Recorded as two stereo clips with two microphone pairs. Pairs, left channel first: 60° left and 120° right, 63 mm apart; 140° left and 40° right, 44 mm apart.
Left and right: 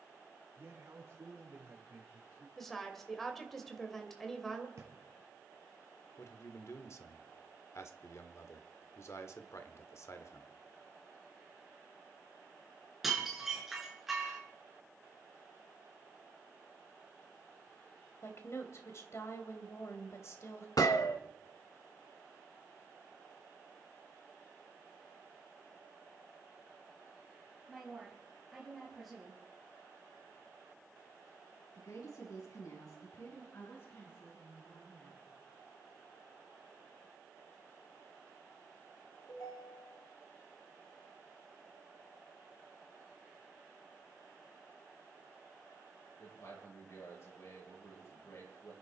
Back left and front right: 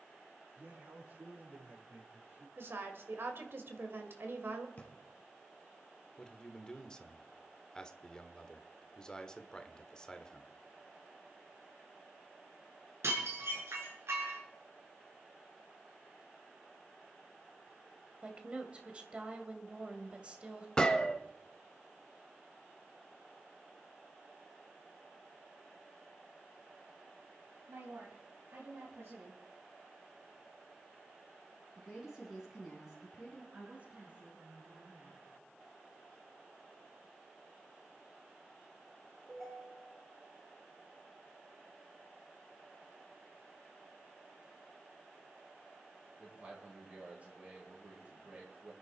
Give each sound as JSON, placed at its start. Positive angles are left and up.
{"t": 0.6, "sound": "a man speaking", "azimuth_deg": -70, "distance_m": 5.5}
{"t": 2.6, "sound": "a woman speaking", "azimuth_deg": -25, "distance_m": 2.5}
{"t": 4.8, "sound": "a drawer", "azimuth_deg": -160, "distance_m": 2.5}
{"t": 6.2, "sound": "a man speaking", "azimuth_deg": 75, "distance_m": 1.5}
{"t": 13.0, "sound": "dishes clattering", "azimuth_deg": -30, "distance_m": 5.0}
{"t": 18.2, "sound": "a woman speaking", "azimuth_deg": 25, "distance_m": 2.5}
{"t": 20.8, "sound": "a gunshot", "azimuth_deg": 70, "distance_m": 1.4}
{"t": 27.7, "sound": "a woman speaking", "azimuth_deg": -30, "distance_m": 3.5}
{"t": 31.7, "sound": "a woman speaking", "azimuth_deg": 45, "distance_m": 4.0}
{"t": 33.5, "sound": "a woman speaking", "azimuth_deg": 10, "distance_m": 5.0}
{"t": 39.3, "sound": "a ringtone", "azimuth_deg": 55, "distance_m": 10.0}
{"t": 46.2, "sound": "a man speaking", "azimuth_deg": 20, "distance_m": 10.0}